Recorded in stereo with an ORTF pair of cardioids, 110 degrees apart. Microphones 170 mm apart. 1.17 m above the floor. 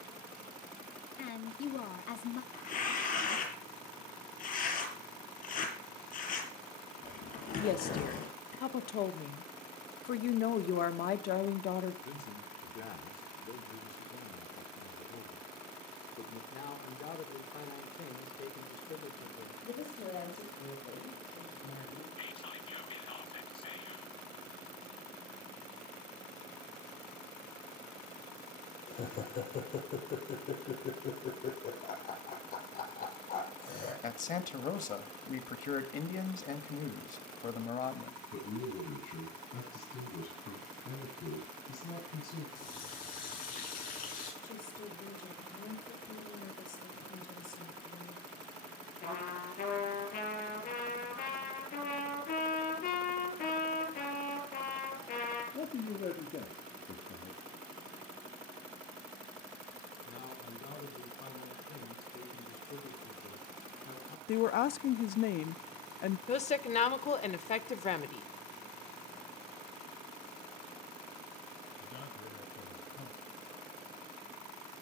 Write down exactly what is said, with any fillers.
And you are as much... Yes, dear. Papa told me. For you know you are my darling daughter. Vincent, Jazz, those who but now undoubtedly finite things taken distributively. The visitor answered quickly. Seems like you get off that to say you. At Santa Rosa, we procured Indians and canoes for the marauding. But real literature, not distinguished from fantasy, is not considered. Just a vision, one quickly nervously into the software. What do you ready to get? They were asking his name, and most economical and effective remedy.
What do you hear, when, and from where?
1.2 s a woman speaking: 70° left, 1.1 m
2.5 s tearing paper: 60° left, 5.5 m
7.6 s a woman speaking: 65° left, 1.1 m
12.0 s a man speaking: 70° left, 1.8 m
16.5 s a man speaking: 65° left, 1.7 m
19.6 s a woman speaking: 65° left, 2.5 m
22.2 s whispering: 30° left, 0.9 m
28.9 s laughter: 60° left, 6 m
34.0 s a man speaking: 50° left, 1.6 m
38.3 s a man speaking: 65° left, 8.5 m
42.5 s a running tap: 65° left, 8 m
44.4 s a woman speaking: 60° left, 5 m
49.0 s a trumpet: 60° left, 7.5 m
55.5 s a man speaking: 50° left, 3 m
60.0 s a man speaking: 60° left, 3.5 m
64.3 s a woman speaking: 70° left, 0.6 m
66.3 s a woman speaking: 40° left, 0.9 m
71.8 s a man speaking: 65° left, 8 m